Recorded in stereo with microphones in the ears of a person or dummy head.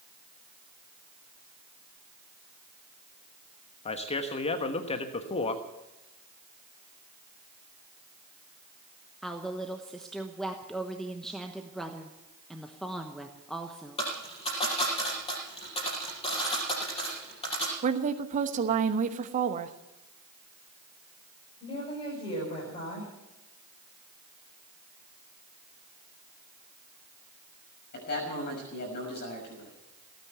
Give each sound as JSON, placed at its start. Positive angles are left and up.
{"t": 3.9, "sound": "a man speaking", "side_deg": 40, "distance_m": 1.2}
{"t": 9.2, "sound": "a woman speaking", "side_deg": -5, "distance_m": 0.9}
{"t": 14.0, "sound": "a dropped coin", "side_deg": 40, "distance_m": 5.5}
{"t": 17.8, "sound": "a woman speaking", "side_deg": -35, "distance_m": 1.0}
{"t": 21.6, "sound": "a woman speaking", "side_deg": 35, "distance_m": 6.0}
{"t": 27.9, "sound": "a man speaking", "side_deg": 60, "distance_m": 6.0}